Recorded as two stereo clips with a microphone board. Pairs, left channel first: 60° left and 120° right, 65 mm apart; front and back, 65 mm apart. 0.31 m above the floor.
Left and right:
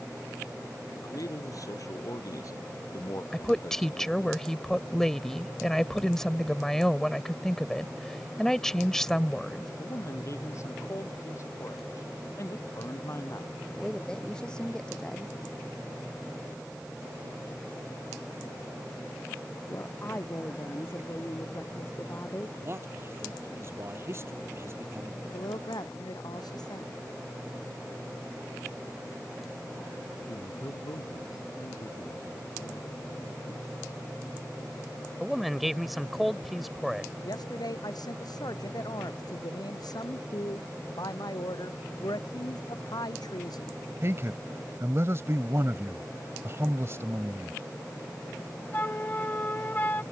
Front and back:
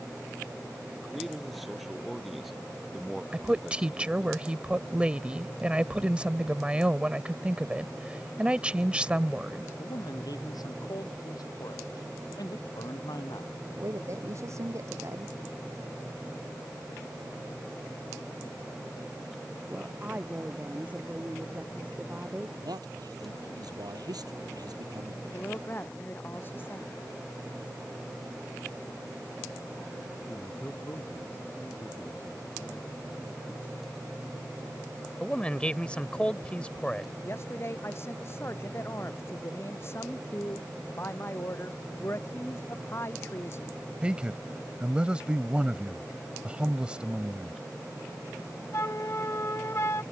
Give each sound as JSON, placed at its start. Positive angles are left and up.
{"t": 0.9, "sound": "a man speaking", "azimuth_deg": 90}
{"t": 3.3, "sound": "a woman speaking", "azimuth_deg": 135}
{"t": 9.8, "sound": "a man speaking", "azimuth_deg": 15}
{"t": 13.8, "sound": "a woman speaking", "azimuth_deg": 135}
{"t": 19.7, "sound": "a woman speaking", "azimuth_deg": 110}
{"t": 22.6, "sound": "a man speaking", "azimuth_deg": -170}
{"t": 25.2, "sound": "a woman speaking", "azimuth_deg": 60}
{"t": 30.3, "sound": "a man speaking", "azimuth_deg": 55}
{"t": 35.2, "sound": "a man speaking", "azimuth_deg": -35}
{"t": 37.2, "sound": "a man speaking", "azimuth_deg": 50}
{"t": 44.0, "sound": "a man speaking", "azimuth_deg": -115}
{"t": 48.7, "sound": "a flute", "azimuth_deg": 10}